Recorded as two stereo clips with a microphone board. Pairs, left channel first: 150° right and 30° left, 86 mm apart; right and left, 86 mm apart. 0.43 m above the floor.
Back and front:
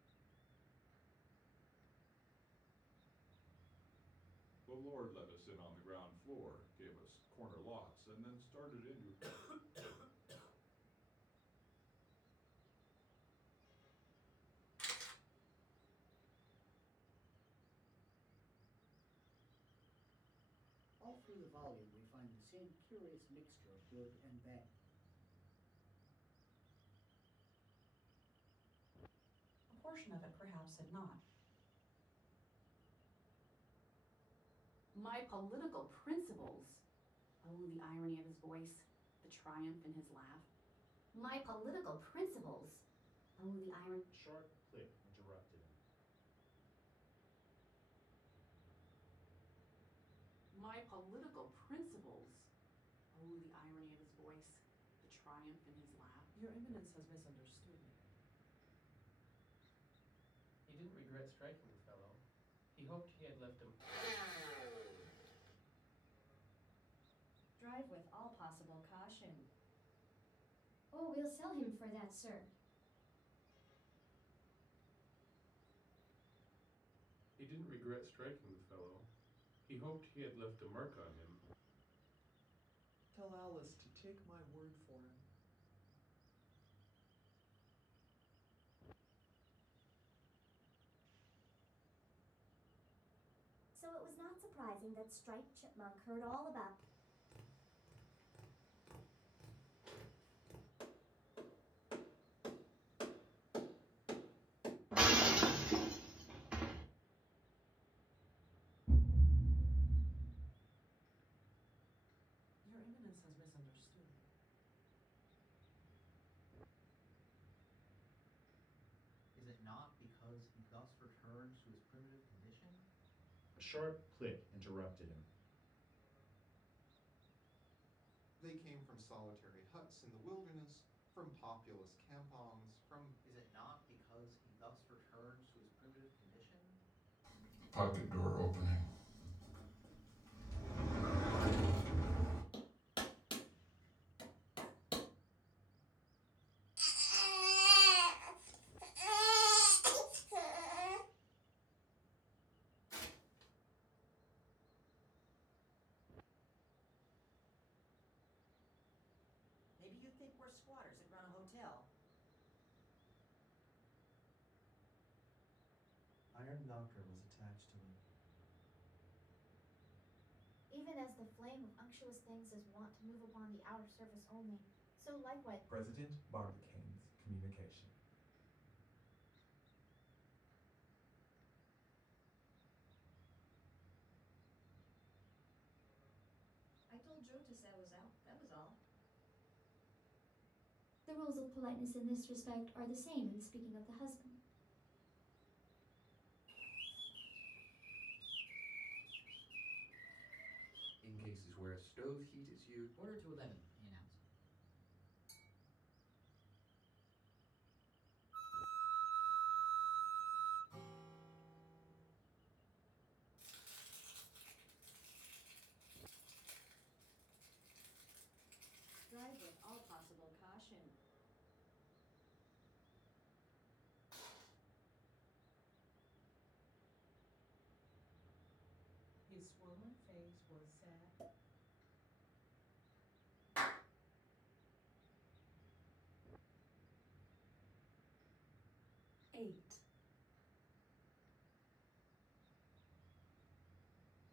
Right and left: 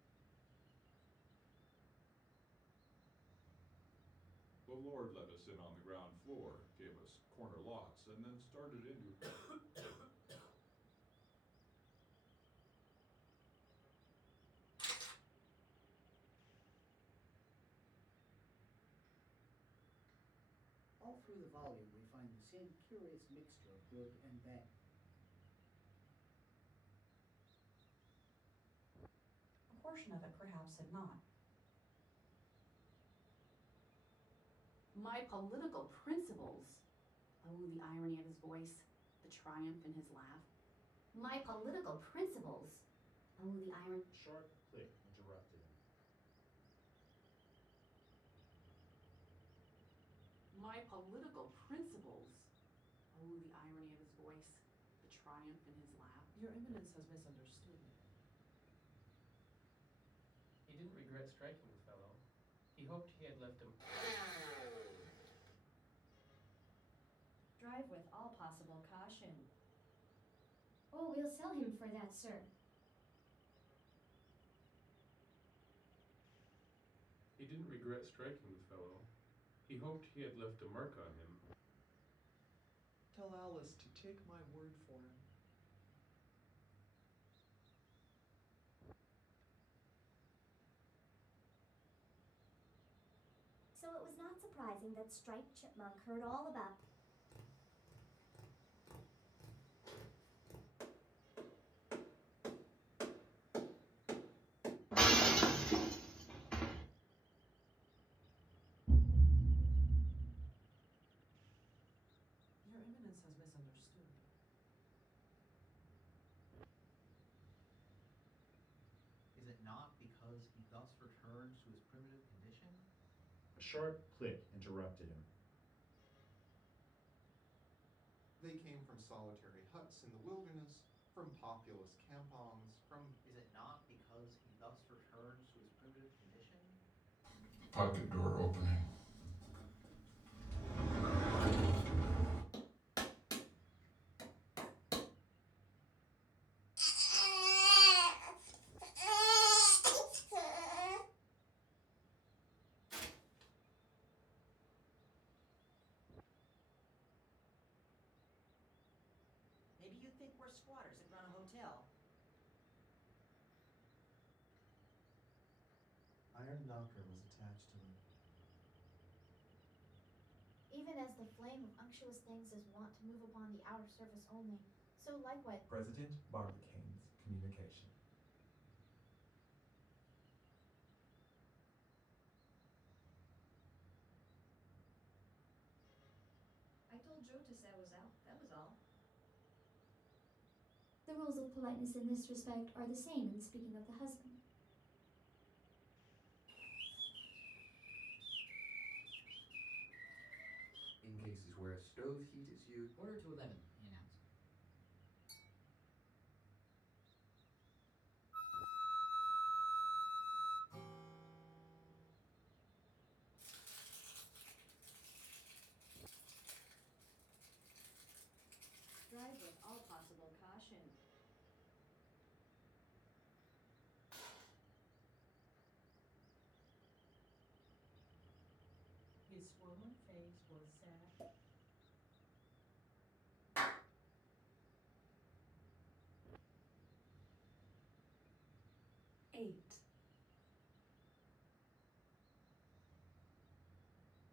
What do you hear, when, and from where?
4.7 s a man speaking: 170° right, 0.7 m
9.2 s a cough: 75° right, 1.8 m
14.8 s a camera shutter: 75° right, 1.5 m
21.0 s a man speaking: 65° left, 0.8 m
29.7 s a woman speaking: 135° right, 2 m
34.9 s a woman speaking: 90° right, 1.0 m
41.1 s a woman speaking: 125° right, 1.2 m
44.1 s a man speaking: 85° right, 1.1 m
50.5 s a woman speaking: 135° left, 0.8 m
56.4 s a woman speaking: 155° left, 1.1 m
60.7 s a man speaking: 170° left, 1.7 m
63.8 s a blender: 125° right, 0.7 m
67.6 s a woman speaking: 135° right, 0.9 m
70.9 s a woman speaking: 160° left, 1.5 m
77.4 s a man speaking: 25° right, 1.5 m
83.1 s a woman speaking: 20° left, 0.8 m
93.8 s a woman speaking: 10° right, 0.8 m
96.8 s tapping: 50° right, 0.6 m
100.8 s a clap: 150° right, 1.4 m
104.9 s breaking glass: 30° right, 0.5 m
108.9 s a thud: 135° left, 1.0 m
112.6 s a woman speaking: 130° right, 1.8 m
119.3 s a man speaking: 140° right, 2 m
123.6 s a man speaking: 35° right, 0.8 m
128.4 s a man speaking: 140° left, 0.8 m
133.2 s a man speaking: 40° right, 1.4 m
137.2 s a sliding door: 135° right, 0.9 m
142.5 s hammering: 135° right, 0.7 m
146.8 s a baby crying: 40° right, 0.7 m
152.9 s tearing paper: straight behind, 1.1 m
159.8 s a man speaking: 160° right, 0.9 m
166.3 s a man speaking: 120° right, 1.4 m
170.7 s a woman speaking: 100° right, 1.7 m
175.7 s a man speaking: 130° right, 1.9 m
186.9 s a woman speaking: 155° left, 1.5 m
191.1 s a woman speaking: 100° left, 0.8 m
196.5 s a bird: 160° left, 1.4 m
201.0 s a man speaking: 135° right, 1.8 m
203.0 s a man speaking: 130° right, 2 m
205.3 s a bell: 125° right, 1.7 m
208.3 s a flute: 115° right, 1.0 m
210.7 s a guitar: 130° right, 1.8 m
213.4 s chopping: 40° right, 1.1 m
219.1 s a woman speaking: 55° right, 0.8 m
224.1 s a gunshot: 165° right, 1.2 m
229.3 s a woman speaking: 135° right, 1.5 m
231.2 s a pop: 65° right, 1.5 m
233.6 s a clap: 105° right, 1.0 m
239.3 s a woman speaking: 45° left, 1.1 m